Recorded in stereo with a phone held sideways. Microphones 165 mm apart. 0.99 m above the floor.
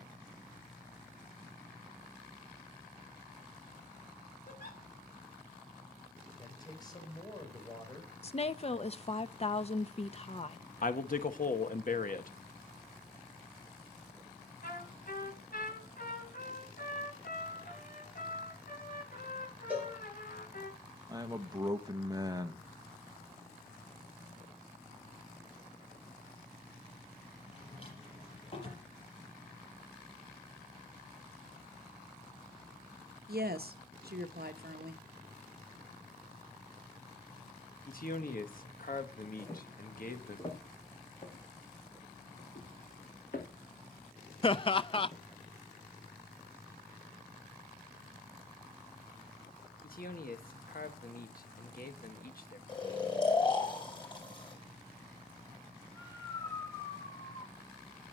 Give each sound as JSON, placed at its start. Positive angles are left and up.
{"t": 4.5, "sound": "a giggle", "side_deg": 65, "distance_m": 3.0}
{"t": 6.4, "sound": "a man speaking", "side_deg": 25, "distance_m": 4.5}
{"t": 8.2, "sound": "a woman speaking", "side_deg": 40, "distance_m": 0.9}
{"t": 10.8, "sound": "a man speaking", "side_deg": 55, "distance_m": 1.2}
{"t": 14.6, "sound": "a trumpet", "side_deg": 60, "distance_m": 6.5}
{"t": 19.7, "sound": "a cowbell", "side_deg": -10, "distance_m": 3.5}
{"t": 21.1, "sound": "a man speaking", "side_deg": -25, "distance_m": 1.2}
{"t": 27.5, "sound": "a drawer", "side_deg": 35, "distance_m": 6.0}
{"t": 33.3, "sound": "a woman speaking", "side_deg": -70, "distance_m": 1.0}
{"t": 37.9, "sound": "a man speaking", "side_deg": 60, "distance_m": 1.4}
{"t": 39.4, "sound": "footsteps", "side_deg": 20, "distance_m": 3.5}
{"t": 44.4, "sound": "laughter", "side_deg": 35, "distance_m": 0.6}
{"t": 49.8, "sound": "a man speaking", "side_deg": 65, "distance_m": 1.5}
{"t": 52.7, "sound": "snoring", "side_deg": 30, "distance_m": 4.0}